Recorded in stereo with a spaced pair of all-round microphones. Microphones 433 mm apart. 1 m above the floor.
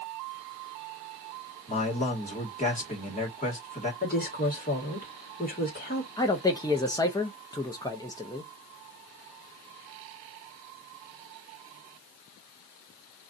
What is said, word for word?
My lungs were gasping in their quest for that... A discourse followed, which was count... I don't think he is a cipher, Toodles cried instantly.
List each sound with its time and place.
1.7 s a man speaking: 15° left (ahead or behind), 1.9 m
4.0 s a woman speaking: 20° left (ahead or behind), 1.9 m
6.2 s a man speaking: 10° left (ahead or behind), 0.7 m